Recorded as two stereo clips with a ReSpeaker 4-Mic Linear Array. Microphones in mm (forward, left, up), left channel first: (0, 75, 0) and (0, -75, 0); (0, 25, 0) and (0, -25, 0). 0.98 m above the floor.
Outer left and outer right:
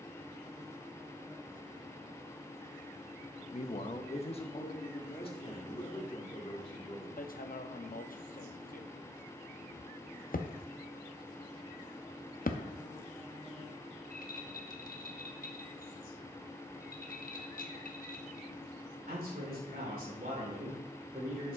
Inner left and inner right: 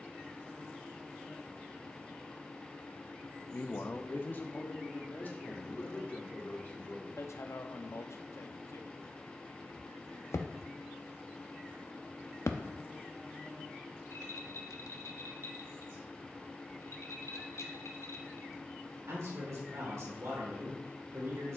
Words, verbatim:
Meanwhile, if his opponent does carry little consideration toward betzara on multi-thread keyboard. As for his prowess at Waterloo, the leader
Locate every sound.
3.5 s a man speaking: 50° left (ahead or behind), 0.6 m; by 7.1 s 35° left (ahead or behind), 2.5 m
7.2 s hammering: 70° left (ahead or behind), 0.6 m
14.1 s a rattle: 70° left (ahead or behind), 0.9 m
19.1 s a man speaking: 85° right, 3.5 m